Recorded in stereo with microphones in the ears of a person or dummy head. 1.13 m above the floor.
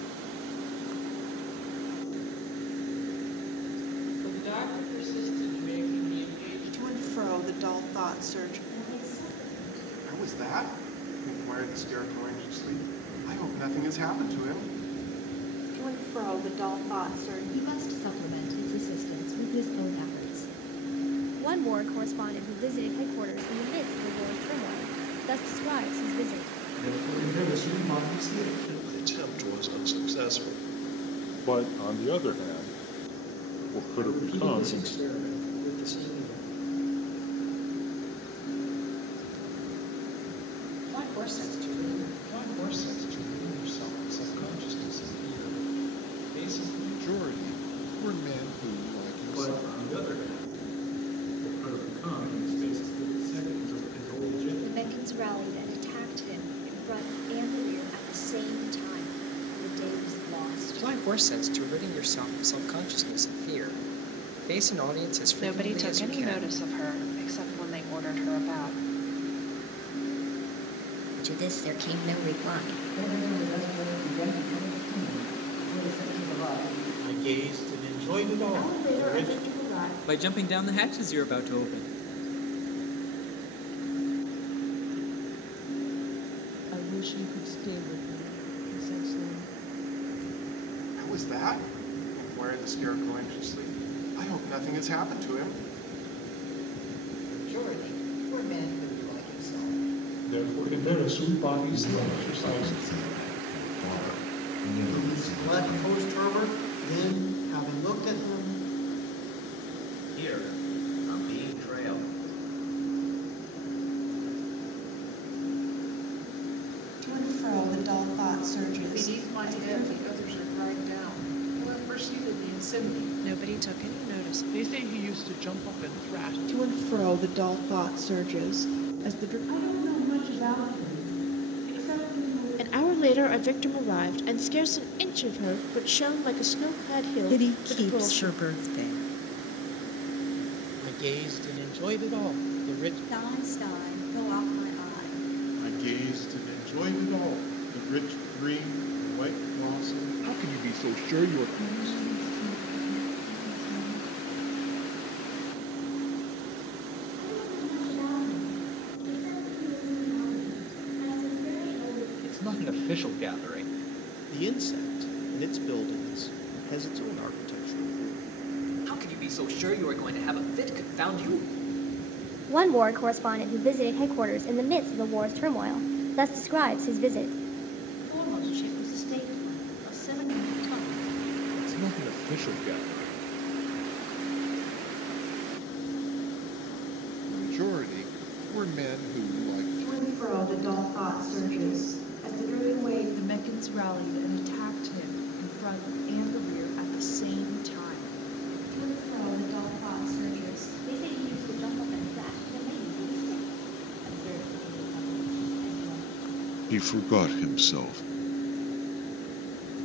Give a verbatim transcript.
Will the doctor persist in making me engage? To and fro, the dull thought surged. How was that? Inquired the Scarecrow anxiously. I hope nothing has happened to him. To and fro, the dull thought surged. He must supplement his assistance with his own efforts. One war correspondent who visited headquarters in the midst of a war of turmoil thus describes his visit. The attempt was unsuccessful. But on the other hand, what could have become this experiment with the same Apply force sensitivity. Apply force sensitivity in yourself and subconsciousness and fear. Basically, the majority were men who, like himself, but on the other hand, what could have become in the space of fifty seconds of his old jet. The Meccans rallied and attacked him in front and the rear at the same time, and the day was lost. Apply force sense to ridding yourself of self-consciousness and fear. Face an audience as frequently as you can. Nobody took any notice of her, except when they ordered her about. To this there came no reply. I gazed and enjoyed it all. By jumping down the hatches you're about to open. I wish you could stay with me, he said slowly. How was that? Inquired the Scarecrow anxiously. I hope nothing has happened to him. Majority were men who, like himself. Therefore, in their sweet bodies, they exercised far. His blood host Herbert, then, having looked at him, here, I'm being trailed. To and fro, the dull thought surges. Beneath my head, the others are crying down. Who have preceded me in sending? Nobody took any notice. They say he used to jump up and thrash. To and fro, the dull thought surges. As the dr- I don't know much about him, except an hour later, a victim arrived, and scarce an inch of her, but shone like a snow-clad hill. Pity keeps Sherbird's Bay. I gazed and enjoyed it all. The rich Stein, Stein, fill off my eye. I gazed and enjoyed it all. The rich green and white blossom. How can you be so sure you are? It's not an official gathering. The insect and its buildings has its own architectural rule. How can you be so sure you are going to have a fit, confound you? One war correspondent who visited headquarters in the midst of the war's turmoil thus describes his visit. The foremost ship was a state plane of seven hundred tons. It's not an official gathering. The majority were men who, like to and fro, the dull thought surges. As the driven wave, the Meccans rallied and attacked him in front and the rear at the same time. To and fro, the dull thought surges. They say he used to jump up and thrash the ladies with a stick. Observed the Republic as well. He forgot himself.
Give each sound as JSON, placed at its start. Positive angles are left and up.
{"t": 4.2, "sound": "a woman speaking", "side_deg": 35, "distance_m": 5.5}
{"t": 6.7, "sound": "a woman speaking", "side_deg": -80, "distance_m": 2.0}
{"t": 8.7, "sound": "a woman speaking", "side_deg": 60, "distance_m": 4.5}
{"t": 10.1, "sound": "a man speaking", "side_deg": -85, "distance_m": 2.5}
{"t": 15.7, "sound": "a woman speaking", "side_deg": -10, "distance_m": 3.0}
{"t": 17.5, "sound": "a woman speaking", "side_deg": 65, "distance_m": 1.5}
{"t": 21.4, "sound": "a woman speaking", "side_deg": -50, "distance_m": 0.5}
{"t": 26.8, "sound": "a man speaking", "side_deg": -60, "distance_m": 10.0}
{"t": 28.9, "sound": "a man speaking", "side_deg": -65, "distance_m": 3.0}
{"t": 31.5, "sound": "a man speaking", "side_deg": 25, "distance_m": 1.0}
{"t": 34.0, "sound": "a man speaking", "side_deg": 75, "distance_m": 4.0}
{"t": 40.8, "sound": "a man speaking", "side_deg": -30, "distance_m": 3.5}
{"t": 42.2, "sound": "a man speaking", "side_deg": 40, "distance_m": 6.0}
{"t": 46.8, "sound": "a man speaking", "side_deg": 65, "distance_m": 0.8}
{"t": 49.4, "sound": "a man speaking", "side_deg": 0, "distance_m": 9.0}
{"t": 54.6, "sound": "a woman speaking", "side_deg": -55, "distance_m": 3.0}
{"t": 60.7, "sound": "a man speaking", "side_deg": -60, "distance_m": 1.3}
{"t": 65.4, "sound": "a woman speaking", "side_deg": 5, "distance_m": 1.7}
{"t": 71.2, "sound": "a woman speaking", "side_deg": -65, "distance_m": 1.5}
{"t": 73.0, "sound": "a man speaking", "side_deg": 15, "distance_m": 8.0}
{"t": 77.0, "sound": "a man speaking", "side_deg": -35, "distance_m": 4.0}
{"t": 78.4, "sound": "a woman speaking", "side_deg": 70, "distance_m": 4.0}
{"t": 80.1, "sound": "a man speaking", "side_deg": 55, "distance_m": 1.0}
{"t": 86.7, "sound": "a woman speaking", "side_deg": 20, "distance_m": 1.3}
{"t": 91.0, "sound": "a man speaking", "side_deg": -85, "distance_m": 3.5}
{"t": 97.3, "sound": "a man speaking", "side_deg": 40, "distance_m": 5.0}
{"t": 100.3, "sound": "a man speaking", "side_deg": 30, "distance_m": 6.0}
{"t": 101.7, "sound": "a man speaking", "side_deg": 65, "distance_m": 5.5}
{"t": 104.9, "sound": "a man speaking", "side_deg": 85, "distance_m": 4.5}
{"t": 110.2, "sound": "a man speaking", "side_deg": 85, "distance_m": 4.5}
{"t": 117.0, "sound": "a woman speaking", "side_deg": -60, "distance_m": 8.0}
{"t": 118.9, "sound": "a woman speaking", "side_deg": -70, "distance_m": 4.0}
{"t": 123.2, "sound": "a woman speaking", "side_deg": -50, "distance_m": 0.9}
{"t": 124.5, "sound": "a woman speaking", "side_deg": -5, "distance_m": 1.2}
{"t": 126.5, "sound": "a woman speaking", "side_deg": -35, "distance_m": 1.0}
{"t": 129.5, "sound": "a woman speaking", "side_deg": -65, "distance_m": 7.0}
{"t": 132.6, "sound": "a woman speaking", "side_deg": 40, "distance_m": 0.8}
{"t": 137.3, "sound": "a woman speaking", "side_deg": 55, "distance_m": 0.6}
{"t": 140.8, "sound": "a man speaking", "side_deg": -30, "distance_m": 0.7}
{"t": 143.1, "sound": "a woman speaking", "side_deg": 45, "distance_m": 2.5}
{"t": 145.6, "sound": "a man speaking", "side_deg": 60, "distance_m": 2.0}
{"t": 150.2, "sound": "a man speaking", "side_deg": -55, "distance_m": 0.6}
{"t": 151.6, "sound": "a woman speaking", "side_deg": 35, "distance_m": 10.0}
{"t": 157.2, "sound": "a woman speaking", "side_deg": -60, "distance_m": 9.5}
{"t": 162.2, "sound": "a man speaking", "side_deg": -5, "distance_m": 1.3}
{"t": 164.3, "sound": "a man speaking", "side_deg": 25, "distance_m": 0.5}
{"t": 168.9, "sound": "a man speaking", "side_deg": -80, "distance_m": 3.5}
{"t": 172.5, "sound": "a woman speaking", "side_deg": -10, "distance_m": 0.7}
{"t": 178.0, "sound": "a woman speaking", "side_deg": 80, "distance_m": 5.5}
{"t": 181.6, "sound": "a man speaking", "side_deg": -55, "distance_m": 0.9}
{"t": 187.3, "sound": "a man speaking", "side_deg": -50, "distance_m": 0.6}
{"t": 189.8, "sound": "a woman speaking", "side_deg": -15, "distance_m": 9.5}
{"t": 193.2, "sound": "a woman speaking", "side_deg": 65, "distance_m": 1.8}
{"t": 198.7, "sound": "a woman speaking", "side_deg": -55, "distance_m": 9.0}
{"t": 200.9, "sound": "a woman speaking", "side_deg": -15, "distance_m": 3.0}
{"t": 206.7, "sound": "a man speaking", "side_deg": 60, "distance_m": 0.5}